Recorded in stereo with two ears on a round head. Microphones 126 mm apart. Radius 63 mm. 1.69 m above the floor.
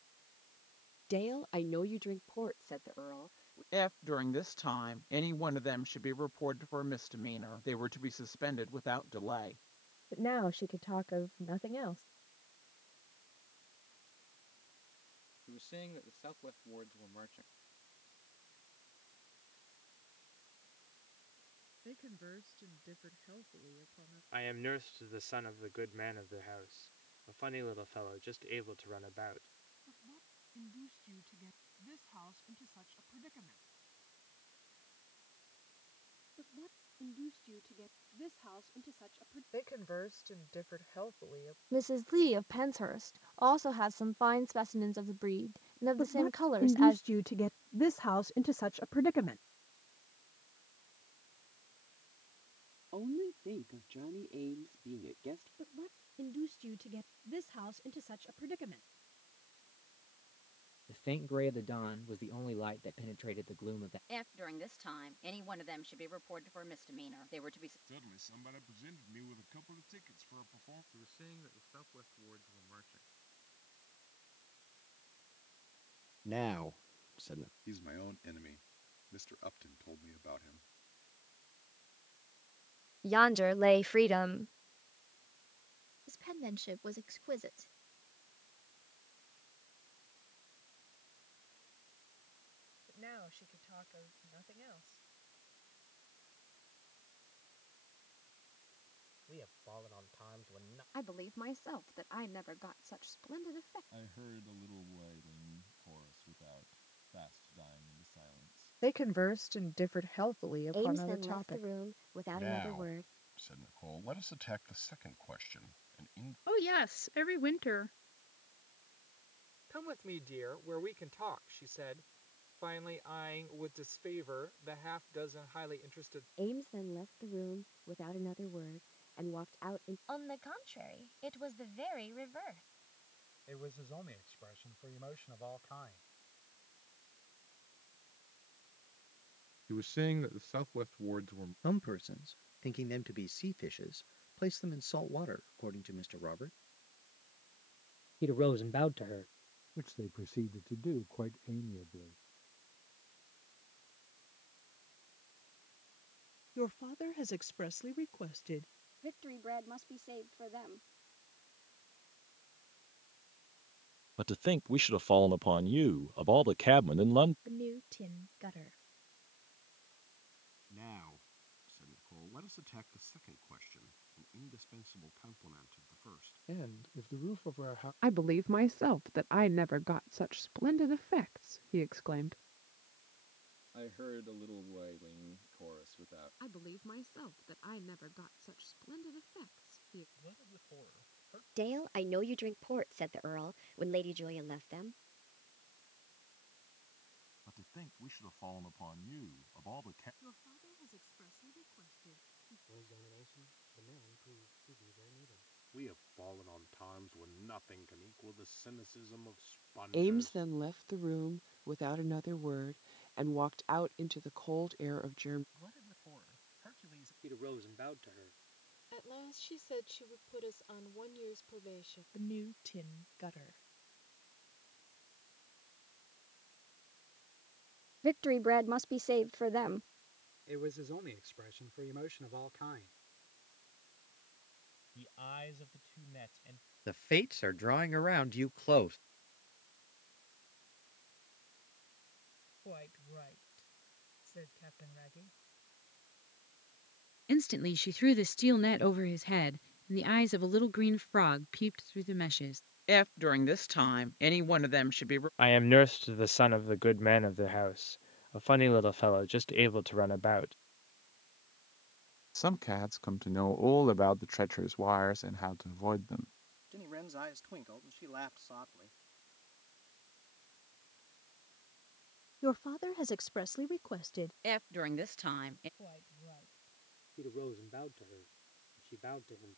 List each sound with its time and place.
1.1 s a woman speaking: 45° left (ahead or behind); by 3.6 s 20° left (ahead or behind)
3.7 s a woman speaking: 25° left (ahead or behind)
10.1 s a woman speaking: 30° left (ahead or behind)
15.5 s a man speaking: 45° left (ahead or behind)
21.9 s a woman speaking: 65° right (ahead or behind)
24.3 s a man speaking: 60° right (ahead or behind)
29.9 s a woman speaking: 10° right (ahead or behind)
36.4 s a woman speaking: centre (ahead or behind)
39.5 s a woman speaking: 25° left (ahead or behind)
41.7 s a woman speaking: 25° right (ahead or behind)
46.0 s a woman speaking: 25° left (ahead or behind)
52.9 s a woman speaking: 45° right (ahead or behind)
55.6 s a woman speaking: 50° right (ahead or behind)
60.9 s a man speaking: 35° left (ahead or behind)
64.1 s a woman speaking: centre (ahead or behind)
67.9 s a man speaking: 70° right (ahead or behind)
70.9 s a man speaking: 5° right (ahead or behind)
76.2 s a man speaking: centre (ahead or behind)
77.7 s a man speaking: 70° left (ahead or behind)
83.0 s a woman speaking: centre (ahead or behind)
86.1 s a woman speaking: 75° right (ahead or behind)
92.9 s a woman speaking: 70° right (ahead or behind)
99.3 s a man speaking: 5° right (ahead or behind)
100.9 s a woman speaking: 25° left (ahead or behind)
103.9 s a man speaking: 45° right (ahead or behind)
108.8 s a woman speaking: 20° left (ahead or behind)
110.7 s a woman speaking: 20° right (ahead or behind)
112.3 s a man speaking: 10° left (ahead or behind)
116.5 s a woman speaking: 70° left (ahead or behind)
119.7 s a woman speaking: 15° right (ahead or behind)
126.4 s a woman speaking: 15° left (ahead or behind)
130.1 s a woman speaking: 5° left (ahead or behind)
133.5 s a man speaking: 10° left (ahead or behind)
139.7 s a man speaking: 75° right (ahead or behind)
141.6 s a man speaking: 70° left (ahead or behind)
148.2 s a man speaking: 40° left (ahead or behind)
149.8 s a man speaking: 20° left (ahead or behind)
156.6 s a woman speaking: 50° left (ahead or behind)
159.0 s a woman speaking: 35° right (ahead or behind)
164.2 s a man speaking: 40° right (ahead or behind)
167.4 s a woman speaking: 65° right (ahead or behind)
170.7 s a man speaking: 15° right (ahead or behind)
176.5 s a man speaking: 40° left (ahead or behind)
178.0 s a woman speaking: 60° right (ahead or behind)
183.7 s a man speaking: 45° right (ahead or behind)
186.4 s a woman speaking: 30° left (ahead or behind)
190.2 s a man speaking: 65° left (ahead or behind)
191.6 s a woman speaking: 55° right (ahead or behind)
197.5 s a man speaking: 20° left (ahead or behind)
200.2 s a woman speaking: 15° left (ahead or behind)
202.7 s a man speaking: 30° left (ahead or behind)
205.7 s a man speaking: 10° left (ahead or behind)
209.9 s a woman speaking: 30° right (ahead or behind)
215.5 s a man speaking: 5° right (ahead or behind)
217.2 s a man speaking: 75° right (ahead or behind)
218.9 s a woman speaking: 45° left (ahead or behind)
222.1 s a woman speaking: 50° left (ahead or behind)
228.0 s a woman speaking: 30° right (ahead or behind)
230.5 s a man speaking: 85° right
234.9 s a man speaking: 60° left (ahead or behind)
236.9 s a man speaking: 60° left (ahead or behind)
242.7 s a woman speaking: 80° left
247.3 s a woman speaking: 80° left
252.9 s a woman speaking: 75° left (ahead or behind)
255.4 s a man speaking: 45° left (ahead or behind)
262.4 s a man speaking: 25° left (ahead or behind)
266.7 s a man speaking: 30° right (ahead or behind)
272.4 s a woman speaking: 30° left (ahead or behind)
274.4 s a woman speaking: 65° right (ahead or behind)
275.8 s a woman speaking: 50° left (ahead or behind)
277.2 s a man speaking: 55° left (ahead or behind)